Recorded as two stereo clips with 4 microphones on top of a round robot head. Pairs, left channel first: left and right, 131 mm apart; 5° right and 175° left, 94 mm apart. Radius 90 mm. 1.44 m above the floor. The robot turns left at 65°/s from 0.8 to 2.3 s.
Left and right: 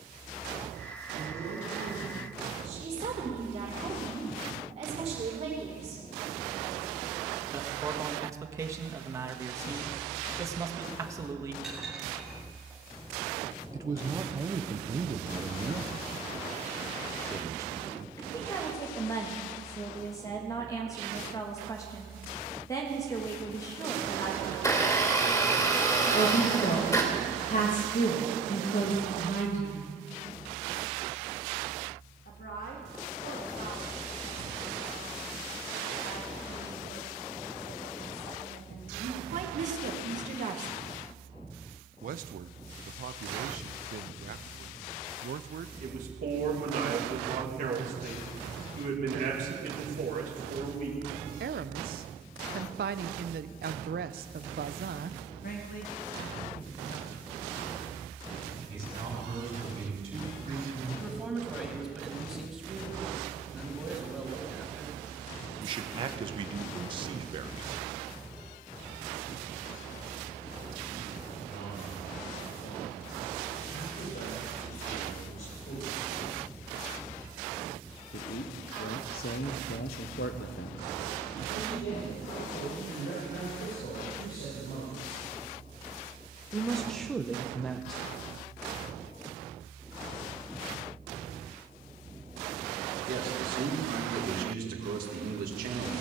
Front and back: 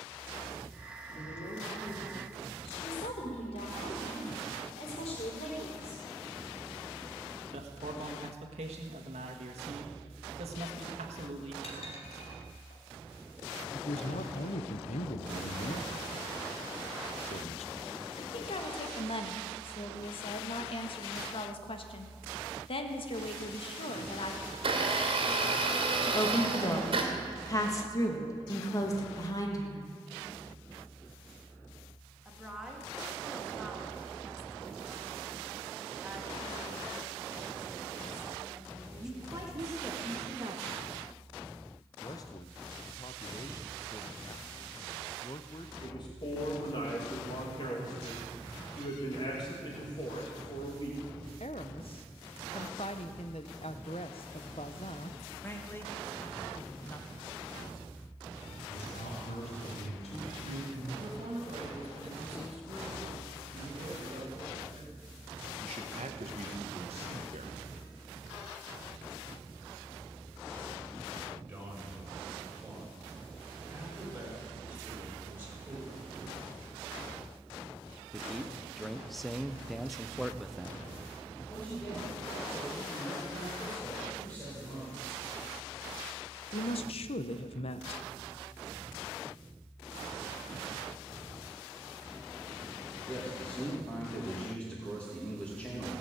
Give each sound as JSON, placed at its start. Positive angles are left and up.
{"t": 1.1, "sound": "a woman speaking", "azimuth_deg": -25, "distance_m": 3.0}
{"t": 2.6, "sound": "a woman speaking", "azimuth_deg": -35, "distance_m": 5.0}
{"t": 7.5, "sound": "a man speaking", "azimuth_deg": -155, "distance_m": 1.5}
{"t": 11.6, "sound": "dishes clattering", "azimuth_deg": 0, "distance_m": 2.5}
{"t": 13.7, "sound": "a man speaking", "azimuth_deg": -20, "distance_m": 0.7}
{"t": 18.2, "sound": "a woman speaking", "azimuth_deg": 20, "distance_m": 1.5}
{"t": 24.5, "sound": "a blender", "azimuth_deg": 155, "distance_m": 2.5}
{"t": 26.0, "sound": "a woman speaking", "azimuth_deg": 50, "distance_m": 1.7}
{"t": 32.2, "sound": "a woman speaking", "azimuth_deg": 90, "distance_m": 2.5}
{"t": 39.0, "sound": "a woman speaking", "azimuth_deg": -115, "distance_m": 1.7}
{"t": 42.0, "sound": "a man speaking", "azimuth_deg": -65, "distance_m": 0.5}
{"t": 45.8, "sound": "a man speaking", "azimuth_deg": -60, "distance_m": 2.5}
{"t": 51.4, "sound": "a woman speaking", "azimuth_deg": -60, "distance_m": 0.5}
{"t": 55.4, "sound": "a man speaking", "azimuth_deg": 60, "distance_m": 1.3}
{"t": 58.7, "sound": "a man speaking", "azimuth_deg": -40, "distance_m": 5.0}
{"t": 61.0, "sound": "a man speaking", "azimuth_deg": -175, "distance_m": 2.0}
{"t": 65.6, "sound": "a man speaking", "azimuth_deg": -140, "distance_m": 1.0}
{"t": 71.3, "sound": "a man speaking", "azimuth_deg": 105, "distance_m": 6.0}
{"t": 78.1, "sound": "a man speaking", "azimuth_deg": 85, "distance_m": 0.6}
{"t": 81.5, "sound": "a man speaking", "azimuth_deg": 70, "distance_m": 5.0}
{"t": 86.5, "sound": "a woman speaking", "azimuth_deg": 0, "distance_m": 0.7}
{"t": 93.1, "sound": "a man speaking", "azimuth_deg": -85, "distance_m": 2.5}